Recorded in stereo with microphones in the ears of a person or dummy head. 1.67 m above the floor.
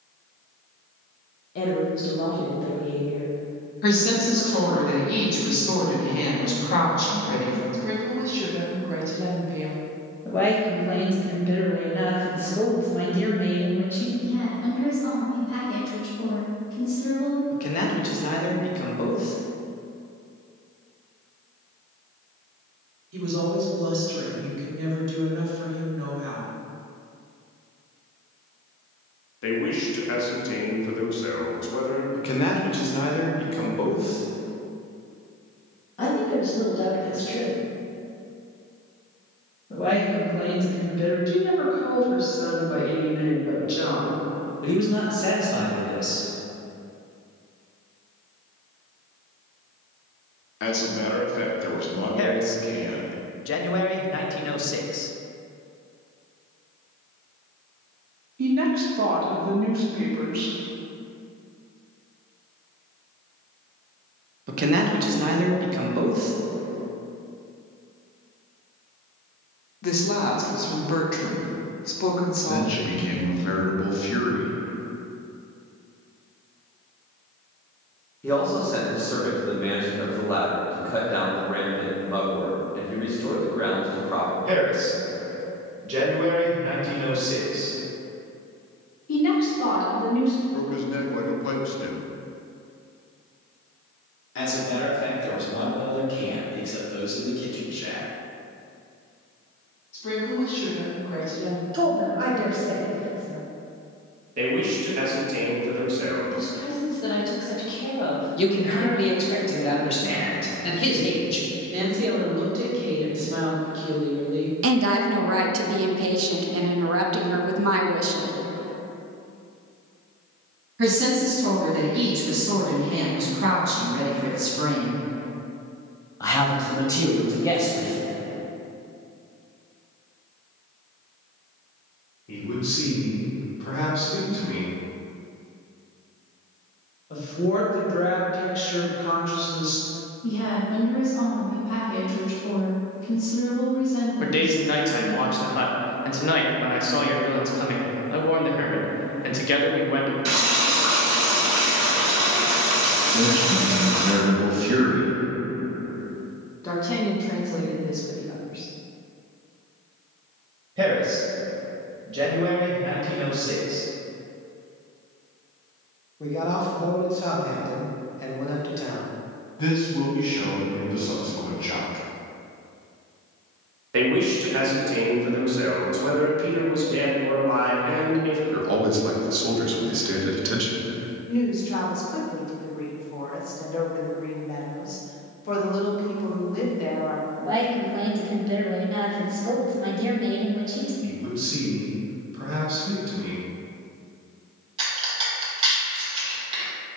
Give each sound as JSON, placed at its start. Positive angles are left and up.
{"t": 1.6, "sound": "a woman speaking", "side_deg": 50, "distance_m": 0.7}
{"t": 3.8, "sound": "a woman speaking", "side_deg": 55, "distance_m": 1.1}
{"t": 7.7, "sound": "a woman speaking", "side_deg": -20, "distance_m": 0.7}
{"t": 10.2, "sound": "a woman speaking", "side_deg": 15, "distance_m": 1.1}
{"t": 14.2, "sound": "a woman speaking", "side_deg": 25, "distance_m": 1.2}
{"t": 17.5, "sound": "a man speaking", "side_deg": 50, "distance_m": 0.8}
{"t": 23.1, "sound": "a woman speaking", "side_deg": -70, "distance_m": 1.3}
{"t": 29.4, "sound": "a man speaking", "side_deg": 75, "distance_m": 0.9}
{"t": 32.1, "sound": "a man speaking", "side_deg": 30, "distance_m": 0.7}
{"t": 36.0, "sound": "a woman speaking", "side_deg": 45, "distance_m": 1.7}
{"t": 39.7, "sound": "a woman speaking", "side_deg": 35, "distance_m": 1.1}
{"t": 41.3, "sound": "a woman speaking", "side_deg": 60, "distance_m": 1.9}
{"t": 44.6, "sound": "a man speaking", "side_deg": 25, "distance_m": 1.2}
{"t": 50.6, "sound": "a man speaking", "side_deg": 60, "distance_m": 0.8}
{"t": 52.2, "sound": "a man speaking", "side_deg": 85, "distance_m": 0.6}
{"t": 58.4, "sound": "a woman speaking", "side_deg": -55, "distance_m": 0.8}
{"t": 64.5, "sound": "a man speaking", "side_deg": -55, "distance_m": 0.7}
{"t": 69.8, "sound": "a woman speaking", "side_deg": 55, "distance_m": 0.6}
{"t": 72.5, "sound": "a man speaking", "side_deg": 65, "distance_m": 0.8}
{"t": 78.2, "sound": "a man speaking", "side_deg": 15, "distance_m": 1.4}
{"t": 84.5, "sound": "a man speaking", "side_deg": -40, "distance_m": 1.7}
{"t": 89.1, "sound": "a woman speaking", "side_deg": 55, "distance_m": 1.7}
{"t": 90.5, "sound": "a man speaking", "side_deg": 80, "distance_m": 0.6}
{"t": 94.3, "sound": "a man speaking", "side_deg": 70, "distance_m": 1.7}
{"t": 99.9, "sound": "a woman speaking", "side_deg": 40, "distance_m": 1.8}
{"t": 101.7, "sound": "a woman speaking", "side_deg": -25, "distance_m": 1.5}
{"t": 104.4, "sound": "a man speaking", "side_deg": -50, "distance_m": 1.2}
{"t": 106.3, "sound": "a woman speaking", "side_deg": 25, "distance_m": 1.3}
{"t": 108.4, "sound": "a man speaking", "side_deg": 35, "distance_m": 1.1}
{"t": 111.7, "sound": "a woman speaking", "side_deg": -50, "distance_m": 1.7}
{"t": 114.6, "sound": "a woman speaking", "side_deg": -80, "distance_m": 0.6}
{"t": 120.8, "sound": "a woman speaking", "side_deg": -65, "distance_m": 1.6}
{"t": 126.2, "sound": "a man speaking", "side_deg": 20, "distance_m": 0.7}
{"t": 132.3, "sound": "a man speaking", "side_deg": 70, "distance_m": 1.3}
{"t": 137.1, "sound": "a woman speaking", "side_deg": 50, "distance_m": 1.3}
{"t": 140.2, "sound": "a woman speaking", "side_deg": 80, "distance_m": 1.2}
{"t": 144.2, "sound": "a man speaking", "side_deg": 60, "distance_m": 0.8}
{"t": 150.2, "sound": "boiling", "side_deg": -40, "distance_m": 1.7}
{"t": 153.1, "sound": "a man speaking", "side_deg": -65, "distance_m": 1.6}
{"t": 156.6, "sound": "a woman speaking", "side_deg": 20, "distance_m": 1.2}
{"t": 160.8, "sound": "a man speaking", "side_deg": -30, "distance_m": 1.6}
{"t": 166.2, "sound": "a man speaking", "side_deg": 20, "distance_m": 0.9}
{"t": 169.6, "sound": "a man speaking", "side_deg": 30, "distance_m": 0.8}
{"t": 173.9, "sound": "a man speaking", "side_deg": -75, "distance_m": 1.2}
{"t": 178.5, "sound": "a man speaking", "side_deg": -80, "distance_m": 0.8}
{"t": 181.3, "sound": "a woman speaking", "side_deg": 55, "distance_m": 1.2}
{"t": 187.4, "sound": "a woman speaking", "side_deg": -20, "distance_m": 1.1}
{"t": 191.0, "sound": "a man speaking", "side_deg": -55, "distance_m": 2.0}
{"t": 194.8, "sound": "a crack", "side_deg": -30, "distance_m": 1.5}